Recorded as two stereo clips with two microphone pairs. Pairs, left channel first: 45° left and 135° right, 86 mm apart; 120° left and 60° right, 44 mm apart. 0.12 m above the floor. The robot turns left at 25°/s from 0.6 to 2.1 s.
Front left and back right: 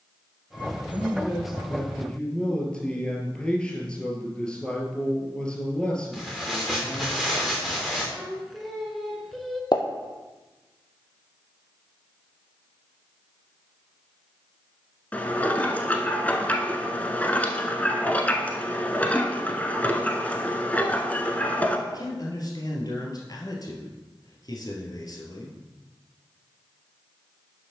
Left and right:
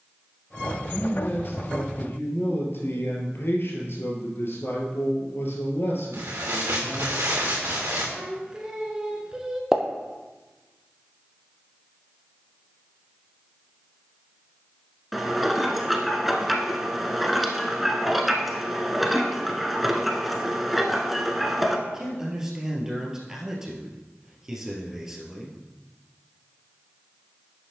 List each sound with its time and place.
0.9 s a man speaking: 150° left, 2.5 m; by 7.1 s 120° left, 2.5 m
6.1 s tearing paper: 45° right, 3 m
8.2 s singing: 40° right, 1.1 m
9.7 s a pop: 15° left, 1.1 m
15.1 s dishes clattering: 15° left, 1.0 m
21.9 s a man speaking: 15° left, 2 m